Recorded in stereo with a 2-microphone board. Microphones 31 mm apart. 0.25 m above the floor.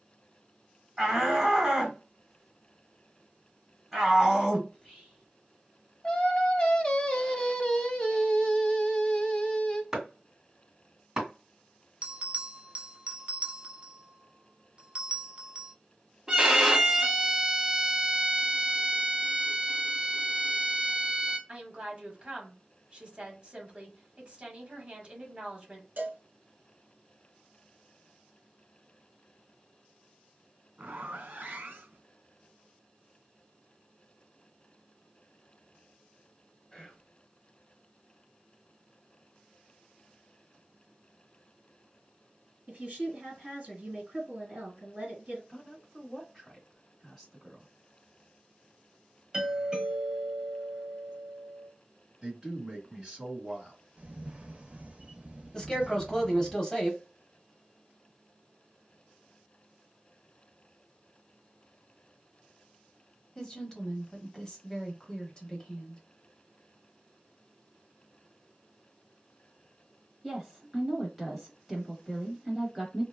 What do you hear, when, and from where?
1.0 s a shout: centre (ahead or behind), 1.9 m
4.7 s whispering: 20° left (ahead or behind), 1.7 m
6.0 s singing: 30° left (ahead or behind), 0.7 m
9.9 s chopping: 15° right (ahead or behind), 1.6 m
12.0 s a bell: 40° right (ahead or behind), 0.5 m
16.3 s a violin: 20° right (ahead or behind), 0.7 m
21.5 s a woman speaking: 35° right (ahead or behind), 1.3 m
26.0 s a cowbell: 60° right (ahead or behind), 0.8 m
30.8 s a zipper: 60° right (ahead or behind), 1.4 m
36.7 s whispering: 20° left (ahead or behind), 1.0 m
42.7 s a woman speaking: 40° right (ahead or behind), 1.8 m
45.5 s a woman speaking: centre (ahead or behind), 1.3 m
49.3 s a doorbell: 20° right (ahead or behind), 1.4 m
52.2 s a man speaking: 15° right (ahead or behind), 1.6 m
54.0 s a camera shutter: 40° right (ahead or behind), 0.7 m
55.5 s a man speaking: 20° left (ahead or behind), 1.1 m
63.4 s a woman speaking: 20° left (ahead or behind), 1.0 m
70.2 s a woman speaking: centre (ahead or behind), 1.0 m